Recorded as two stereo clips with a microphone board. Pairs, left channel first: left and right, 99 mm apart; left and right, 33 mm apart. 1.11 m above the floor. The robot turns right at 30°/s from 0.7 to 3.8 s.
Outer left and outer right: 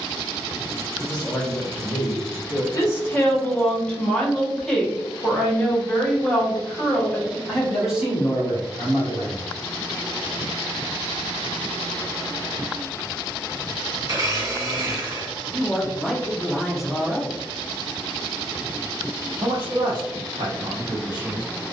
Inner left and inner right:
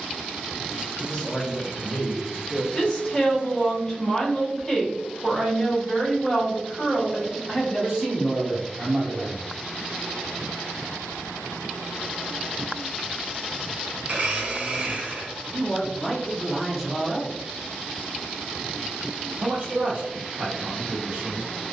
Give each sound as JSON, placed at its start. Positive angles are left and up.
{"t": 1.1, "sound": "a man speaking", "azimuth_deg": 135, "distance_m": 1.1}
{"t": 2.7, "sound": "a woman speaking", "azimuth_deg": 140, "distance_m": 1.0}
{"t": 7.5, "sound": "a man speaking", "side_deg": -10, "distance_m": 0.9}
{"t": 14.1, "sound": "a blender", "side_deg": -40, "distance_m": 1.8}
{"t": 15.5, "sound": "a man speaking", "side_deg": 0, "distance_m": 0.6}
{"t": 19.4, "sound": "a man speaking", "side_deg": -45, "distance_m": 1.5}